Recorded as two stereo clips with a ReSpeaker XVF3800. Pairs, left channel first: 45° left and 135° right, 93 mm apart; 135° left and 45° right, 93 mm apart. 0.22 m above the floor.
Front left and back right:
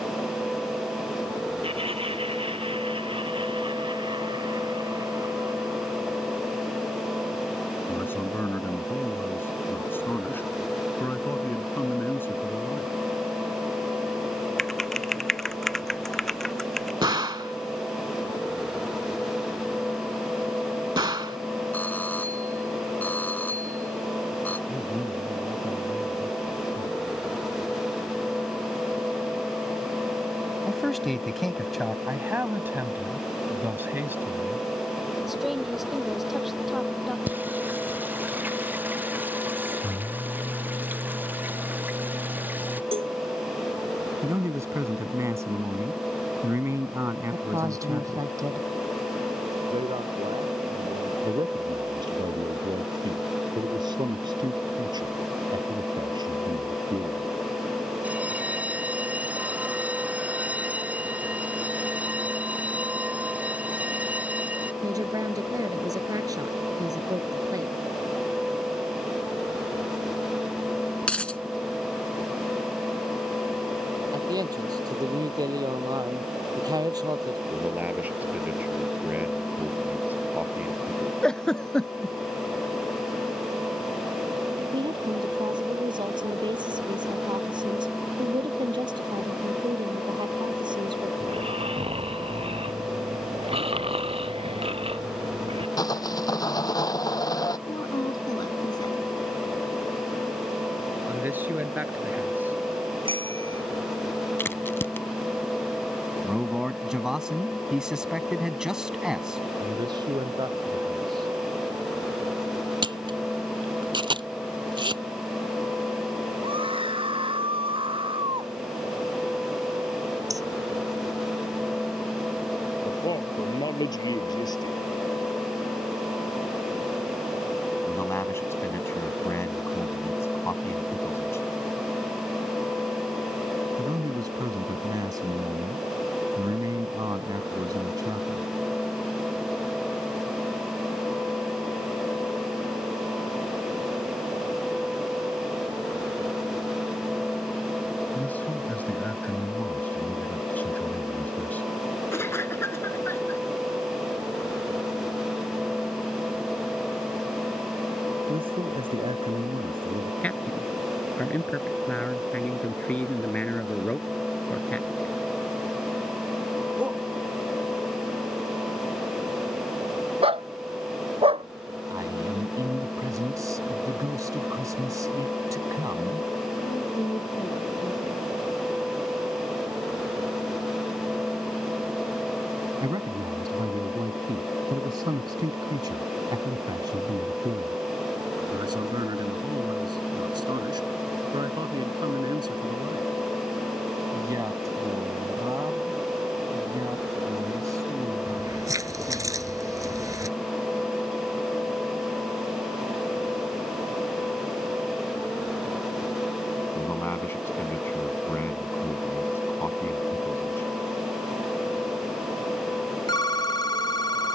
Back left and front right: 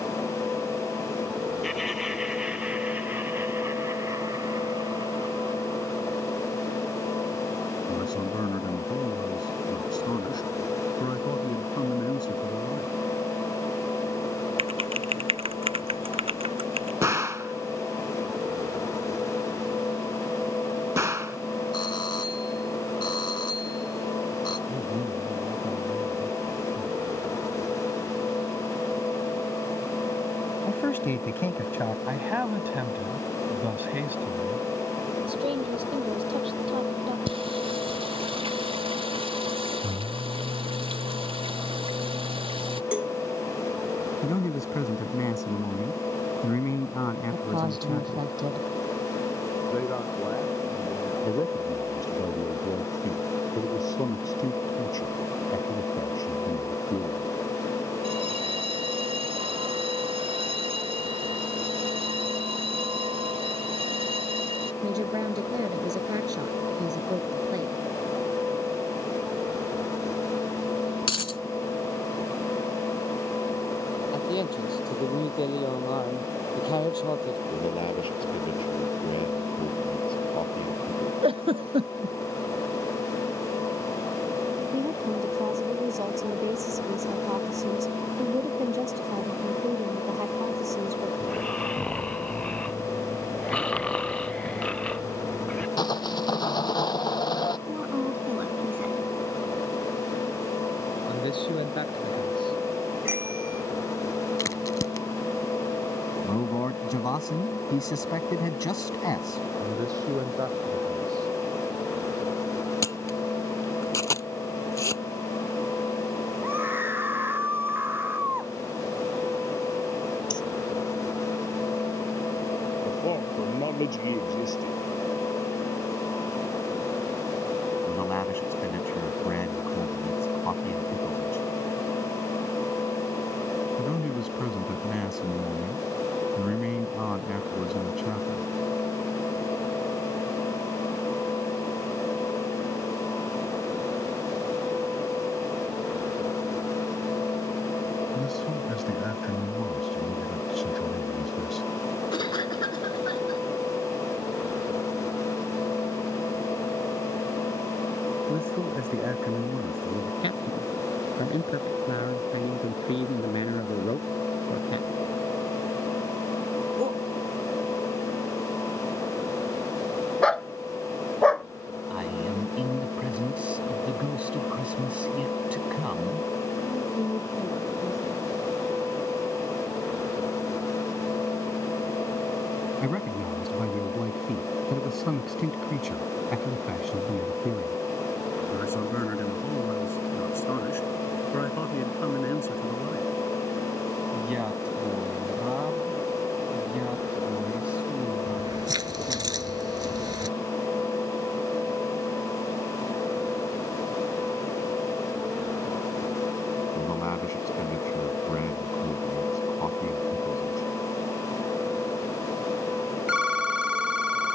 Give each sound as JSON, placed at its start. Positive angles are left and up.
{"t": 1.6, "sound": "laughter", "azimuth_deg": -135}
{"t": 7.9, "sound": "a man speaking", "azimuth_deg": 110}
{"t": 14.6, "sound": "typing on a keyboard", "azimuth_deg": -40}
{"t": 17.0, "sound": "a gunshot", "azimuth_deg": -100}
{"t": 21.7, "sound": "a doorbell", "azimuth_deg": 115}
{"t": 24.7, "sound": "a man speaking", "azimuth_deg": -45}
{"t": 30.7, "sound": "a man speaking", "azimuth_deg": 130}
{"t": 32.1, "sound": "a man speaking", "azimuth_deg": -90}
{"t": 35.2, "sound": "a woman speaking", "azimuth_deg": -50}
{"t": 37.3, "sound": "singing", "azimuth_deg": -65}
{"t": 42.9, "sound": "a cowbell", "azimuth_deg": -125}
{"t": 44.2, "sound": "a man speaking", "azimuth_deg": 175}
{"t": 47.3, "sound": "a woman speaking", "azimuth_deg": -80}
{"t": 49.7, "sound": "a man speaking", "azimuth_deg": -150}
{"t": 51.2, "sound": "a man speaking", "azimuth_deg": -175}
{"t": 58.0, "sound": "a bell", "azimuth_deg": -60}
{"t": 64.8, "sound": "a woman speaking", "azimuth_deg": -90}
{"t": 71.0, "sound": "a dropped coin", "azimuth_deg": 120}
{"t": 74.1, "sound": "a man speaking", "azimuth_deg": 180}
{"t": 77.5, "sound": "a man speaking", "azimuth_deg": 150}
{"t": 81.2, "sound": "a giggle", "azimuth_deg": -40}
{"t": 84.6, "sound": "a woman speaking", "azimuth_deg": -100}
{"t": 91.2, "sound": "snoring", "azimuth_deg": -145}
{"t": 95.8, "sound": "sawing", "azimuth_deg": 95}
{"t": 97.7, "sound": "a woman speaking", "azimuth_deg": 20}
{"t": 101.1, "sound": "a man speaking", "azimuth_deg": 155}
{"t": 103.0, "sound": "a bicycle bell", "azimuth_deg": -110}
{"t": 104.4, "sound": "a crack", "azimuth_deg": 100}
{"t": 106.2, "sound": "a man speaking", "azimuth_deg": 145}
{"t": 109.6, "sound": "a man speaking", "azimuth_deg": -95}
{"t": 112.8, "sound": "a camera shutter", "azimuth_deg": -170}
{"t": 116.4, "sound": "a scream", "azimuth_deg": -115}
{"t": 120.3, "sound": "breathing", "azimuth_deg": 175}
{"t": 122.8, "sound": "a man speaking", "azimuth_deg": 90}
{"t": 127.9, "sound": "a man speaking", "azimuth_deg": 90}
{"t": 133.8, "sound": "a man speaking", "azimuth_deg": -130}
{"t": 148.2, "sound": "a man speaking", "azimuth_deg": 55}
{"t": 152.1, "sound": "a cough", "azimuth_deg": 105}
{"t": 158.3, "sound": "a man speaking", "azimuth_deg": -110}
{"t": 160.2, "sound": "a man speaking", "azimuth_deg": 120}
{"t": 166.8, "sound": "a shout", "azimuth_deg": -60}
{"t": 170.2, "sound": "a dog barking", "azimuth_deg": -145}
{"t": 171.9, "sound": "a man speaking", "azimuth_deg": -115}
{"t": 176.7, "sound": "a woman speaking", "azimuth_deg": 85}
{"t": 182.8, "sound": "a man speaking", "azimuth_deg": -140}
{"t": 188.5, "sound": "a man speaking", "azimuth_deg": -165}
{"t": 194.1, "sound": "a man speaking", "azimuth_deg": -110}
{"t": 198.2, "sound": "keys jangling", "azimuth_deg": -85}
{"t": 206.8, "sound": "a man speaking", "azimuth_deg": 100}
{"t": 213.1, "sound": "a phone ringing", "azimuth_deg": 30}